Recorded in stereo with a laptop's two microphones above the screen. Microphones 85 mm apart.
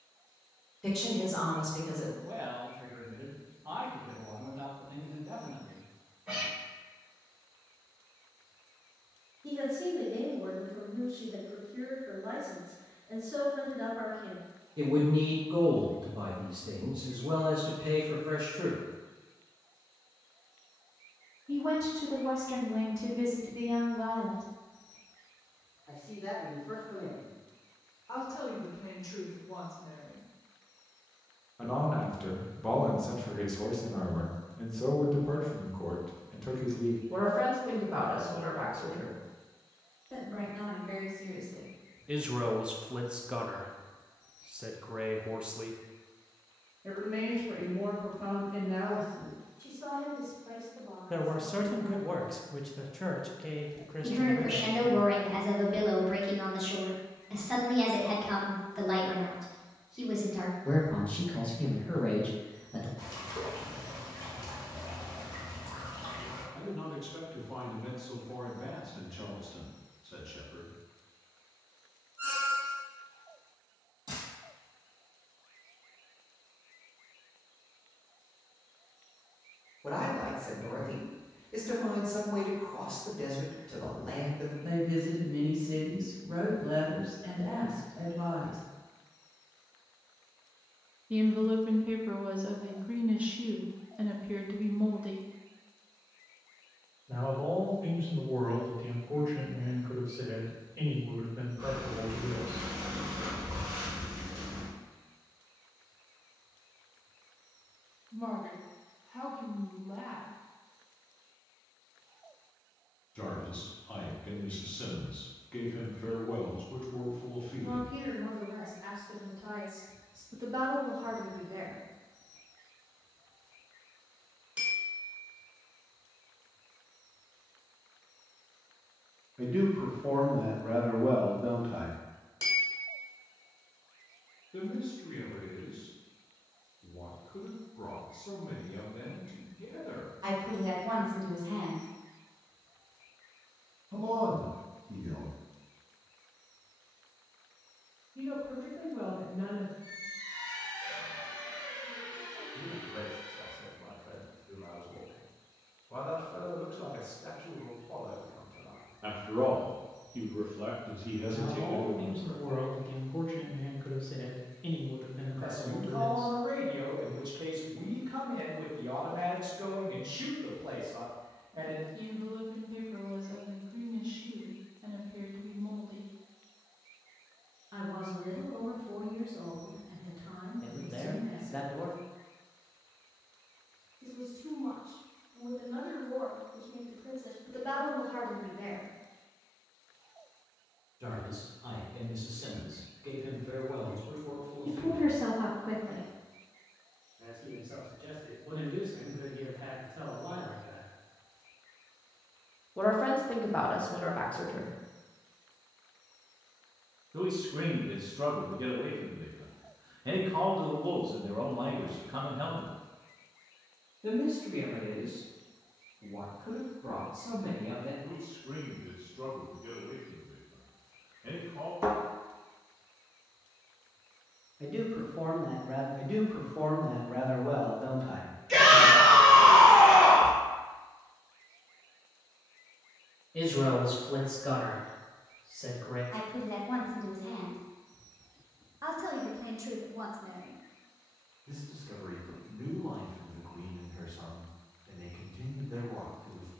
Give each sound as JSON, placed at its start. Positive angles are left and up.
{"t": 0.8, "sound": "a woman speaking", "side_deg": 0, "distance_m": 1.4}
{"t": 2.2, "sound": "a man speaking", "side_deg": -30, "distance_m": 0.7}
{"t": 6.3, "sound": "a guitar", "side_deg": -10, "distance_m": 0.9}
{"t": 9.4, "sound": "a woman speaking", "side_deg": -45, "distance_m": 2.0}
{"t": 14.8, "sound": "a man speaking", "side_deg": -65, "distance_m": 0.7}
{"t": 21.5, "sound": "a woman speaking", "side_deg": -40, "distance_m": 1.4}
{"t": 25.9, "sound": "a man speaking", "side_deg": 15, "distance_m": 1.5}
{"t": 28.1, "sound": "a woman speaking", "side_deg": 45, "distance_m": 0.8}
{"t": 31.6, "sound": "a man speaking", "side_deg": 5, "distance_m": 0.6}
{"t": 37.1, "sound": "a woman speaking", "side_deg": -20, "distance_m": 1.5}
{"t": 40.1, "sound": "a woman speaking", "side_deg": 5, "distance_m": 1.6}
{"t": 42.1, "sound": "a man speaking", "side_deg": -15, "distance_m": 0.5}
{"t": 46.8, "sound": "a woman speaking", "side_deg": -15, "distance_m": 1.3}
{"t": 49.6, "sound": "a woman speaking", "side_deg": -35, "distance_m": 1.7}
{"t": 51.1, "sound": "a man speaking", "side_deg": 0, "distance_m": 0.5}
{"t": 54.0, "sound": "a woman speaking", "side_deg": -5, "distance_m": 1.3}
{"t": 60.6, "sound": "a man speaking", "side_deg": 15, "distance_m": 0.6}
{"t": 63.0, "sound": "a bird", "side_deg": 50, "distance_m": 0.8}
{"t": 66.5, "sound": "a man speaking", "side_deg": 0, "distance_m": 1.0}
{"t": 72.2, "sound": "a squeak", "side_deg": -30, "distance_m": 1.6}
{"t": 74.1, "sound": "a dropped coin", "side_deg": -50, "distance_m": 1.8}
{"t": 79.8, "sound": "a man speaking", "side_deg": 10, "distance_m": 0.9}
{"t": 84.6, "sound": "a woman speaking", "side_deg": -50, "distance_m": 1.6}
{"t": 91.1, "sound": "a woman speaking", "side_deg": -15, "distance_m": 0.6}
{"t": 97.1, "sound": "a man speaking", "side_deg": -40, "distance_m": 1.7}
{"t": 101.6, "sound": "breathing", "side_deg": -50, "distance_m": 1.1}
{"t": 108.1, "sound": "a woman speaking", "side_deg": -10, "distance_m": 1.0}
{"t": 113.2, "sound": "a man speaking", "side_deg": 15, "distance_m": 0.8}
{"t": 117.6, "sound": "a woman speaking", "side_deg": -40, "distance_m": 0.8}
{"t": 120.3, "sound": "a woman speaking", "side_deg": -45, "distance_m": 0.7}
{"t": 124.6, "sound": "a bell", "side_deg": -15, "distance_m": 0.6}
{"t": 129.4, "sound": "a man speaking", "side_deg": -15, "distance_m": 1.0}
{"t": 132.4, "sound": "a bell", "side_deg": 45, "distance_m": 0.9}
{"t": 134.5, "sound": "a man speaking", "side_deg": 70, "distance_m": 0.6}
{"t": 140.2, "sound": "a woman speaking", "side_deg": -60, "distance_m": 1.1}
{"t": 143.9, "sound": "a man speaking", "side_deg": -50, "distance_m": 1.4}
{"t": 148.2, "sound": "a woman speaking", "side_deg": -20, "distance_m": 1.6}
{"t": 149.8, "sound": "a squeak", "side_deg": 15, "distance_m": 1.8}
{"t": 152.6, "sound": "a man speaking", "side_deg": 15, "distance_m": 1.6}
{"t": 159.0, "sound": "a man speaking", "side_deg": -25, "distance_m": 1.1}
{"t": 161.3, "sound": "a man speaking", "side_deg": 15, "distance_m": 0.9}
{"t": 165.3, "sound": "a man speaking", "side_deg": -60, "distance_m": 1.1}
{"t": 171.9, "sound": "a woman speaking", "side_deg": -60, "distance_m": 1.1}
{"t": 177.7, "sound": "a woman speaking", "side_deg": -50, "distance_m": 1.1}
{"t": 180.6, "sound": "a man speaking", "side_deg": 10, "distance_m": 0.6}
{"t": 184.0, "sound": "a woman speaking", "side_deg": -50, "distance_m": 2.0}
{"t": 187.4, "sound": "a woman speaking", "side_deg": 5, "distance_m": 1.3}
{"t": 191.0, "sound": "a man speaking", "side_deg": -45, "distance_m": 1.6}
{"t": 194.7, "sound": "a woman speaking", "side_deg": -30, "distance_m": 1.2}
{"t": 197.2, "sound": "a man speaking", "side_deg": -60, "distance_m": 0.9}
{"t": 202.8, "sound": "a woman speaking", "side_deg": 15, "distance_m": 0.7}
{"t": 207.1, "sound": "a man speaking", "side_deg": -55, "distance_m": 0.6}
{"t": 214.0, "sound": "a man speaking", "side_deg": -45, "distance_m": 1.0}
{"t": 218.0, "sound": "a man speaking", "side_deg": -25, "distance_m": 0.8}
{"t": 221.8, "sound": "a thud", "side_deg": -35, "distance_m": 1.2}
{"t": 224.6, "sound": "a man speaking", "side_deg": -10, "distance_m": 0.6}
{"t": 226.0, "sound": "a man speaking", "side_deg": 5, "distance_m": 1.3}
{"t": 228.5, "sound": "a shout", "side_deg": -5, "distance_m": 0.6}
{"t": 233.3, "sound": "a man speaking", "side_deg": 10, "distance_m": 0.8}
{"t": 236.1, "sound": "a woman speaking", "side_deg": 35, "distance_m": 1.0}
{"t": 238.8, "sound": "a woman speaking", "side_deg": -40, "distance_m": 0.7}
{"t": 241.5, "sound": "a man speaking", "side_deg": -45, "distance_m": 1.2}